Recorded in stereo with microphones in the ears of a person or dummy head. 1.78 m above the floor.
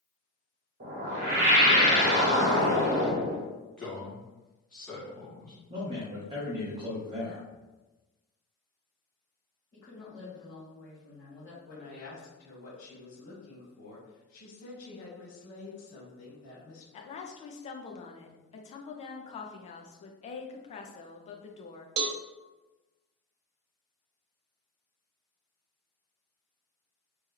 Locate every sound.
0.8 s a whoosh: 45° right (ahead or behind), 1.0 m
3.8 s a man speaking: centre (ahead or behind), 1.7 m
5.7 s a man speaking: 35° right (ahead or behind), 0.9 m
9.7 s a woman speaking: 15° left (ahead or behind), 1.8 m
11.7 s a woman speaking: 60° left (ahead or behind), 1.3 m
16.9 s a woman speaking: 30° left (ahead or behind), 0.6 m
22.0 s a cowbell: 50° right (ahead or behind), 0.5 m